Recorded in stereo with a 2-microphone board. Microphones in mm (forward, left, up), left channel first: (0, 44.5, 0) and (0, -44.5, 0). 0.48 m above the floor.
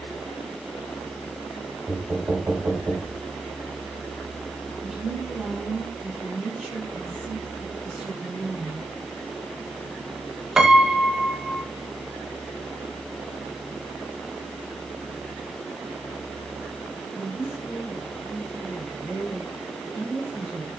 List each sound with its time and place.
1.9 s knocking: 25° right (ahead or behind), 2.5 m
4.8 s a woman speaking: 5° right (ahead or behind), 5 m
10.6 s a piano: 10° right (ahead or behind), 1.2 m
17.1 s a woman speaking: 15° left (ahead or behind), 4.5 m